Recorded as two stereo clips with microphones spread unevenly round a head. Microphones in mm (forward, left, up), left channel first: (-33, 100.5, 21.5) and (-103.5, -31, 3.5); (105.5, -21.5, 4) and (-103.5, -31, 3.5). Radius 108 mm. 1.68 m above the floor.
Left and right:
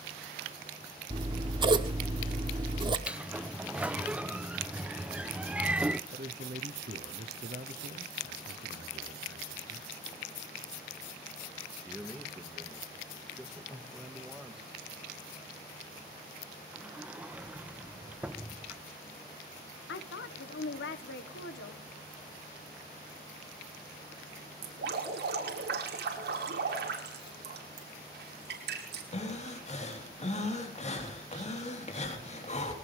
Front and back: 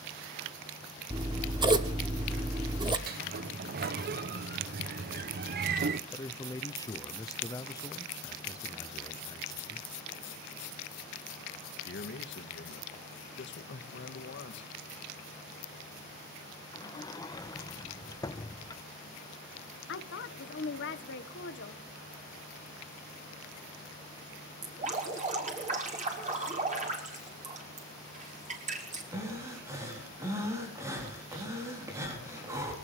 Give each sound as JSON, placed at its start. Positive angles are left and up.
{"t": 1.1, "sound": "scissors", "azimuth_deg": -140, "distance_m": 1.3}
{"t": 3.1, "sound": "a sliding door", "azimuth_deg": 155, "distance_m": 0.6}
{"t": 6.1, "sound": "a man speaking", "azimuth_deg": -70, "distance_m": 0.7}
{"t": 11.8, "sound": "a man speaking", "azimuth_deg": -30, "distance_m": 1.6}
{"t": 16.7, "sound": "a sliding door", "azimuth_deg": -30, "distance_m": 0.7}
{"t": 19.9, "sound": "a woman speaking", "azimuth_deg": 45, "distance_m": 1.5}
{"t": 24.6, "sound": "dripping", "azimuth_deg": -120, "distance_m": 5.0}
{"t": 29.1, "sound": "breathing", "azimuth_deg": 105, "distance_m": 4.0}